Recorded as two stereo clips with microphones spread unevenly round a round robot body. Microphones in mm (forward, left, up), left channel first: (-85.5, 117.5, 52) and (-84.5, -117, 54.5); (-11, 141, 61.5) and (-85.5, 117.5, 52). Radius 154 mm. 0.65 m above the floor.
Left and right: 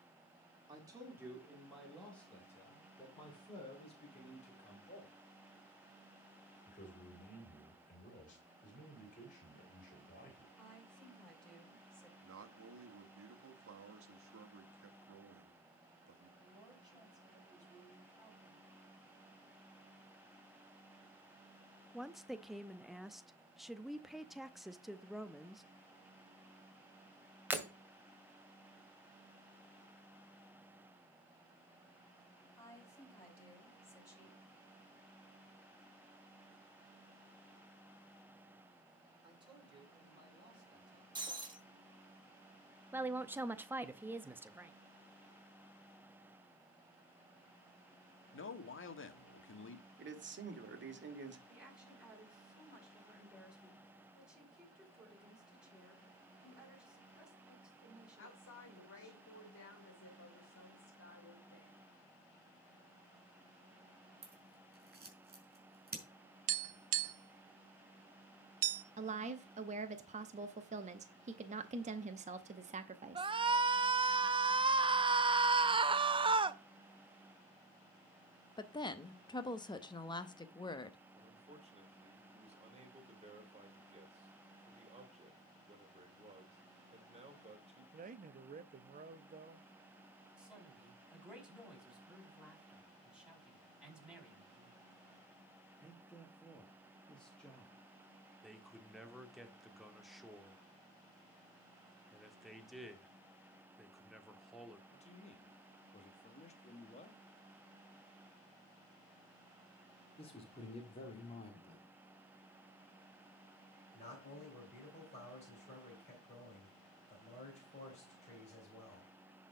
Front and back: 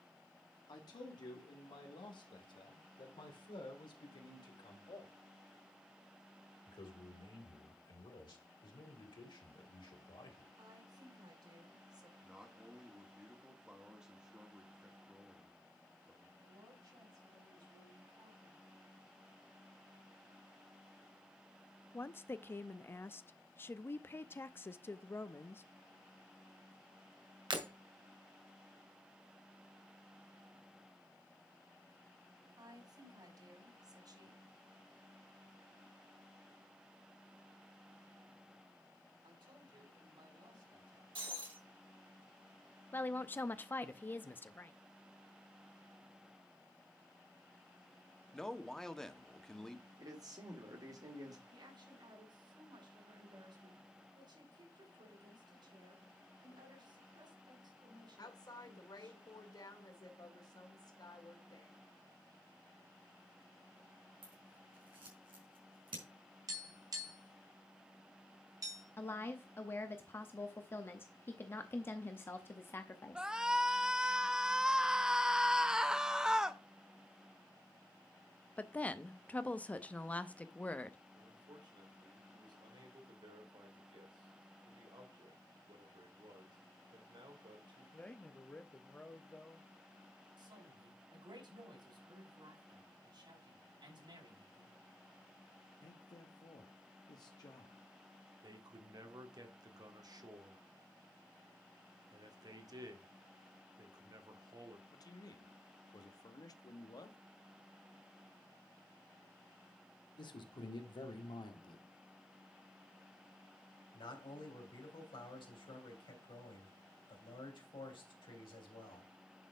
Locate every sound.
0.7 s a man speaking: 15° right, 2 m; by 5.1 s 30° left, 3.5 m
6.7 s a man speaking: 30° left, 3.5 m
10.6 s a woman speaking: 175° left, 4.5 m
12.2 s a man speaking: 85° right, 1.3 m
16.4 s a woman speaking: 160° right, 5 m
21.9 s a woman speaking: straight ahead, 0.5 m
27.5 s breaking glass: 170° right, 2 m
32.6 s a woman speaking: 170° left, 4 m
39.2 s a man speaking: 160° right, 6 m
41.1 s breaking glass: 160° right, 3.5 m
42.9 s a woman speaking: 20° right, 0.6 m
48.3 s a man speaking: 105° left, 1.4 m
50.0 s a man speaking: 125° right, 1.8 m
51.5 s a woman speaking: 175° right, 6 m
58.2 s a woman speaking: 55° left, 2.5 m
64.2 s scissors: 140° right, 4 m
66.5 s tapping: 115° right, 1.0 m
69.0 s a woman speaking: 40° right, 0.6 m
73.2 s a shout: 120° right, 0.6 m
78.6 s a woman speaking: 75° left, 0.7 m
81.2 s a man speaking: 150° right, 2.5 m
87.9 s a man speaking: 55° right, 0.6 m
90.4 s a man speaking: 175° right, 5 m
95.8 s a man speaking: 5° left, 1.3 m
98.4 s a man speaking: straight behind, 1.9 m
104.9 s a man speaking: 40° left, 1.1 m
110.2 s a man speaking: 25° left, 1.8 m
113.9 s a man speaking: 25° left, 3.5 m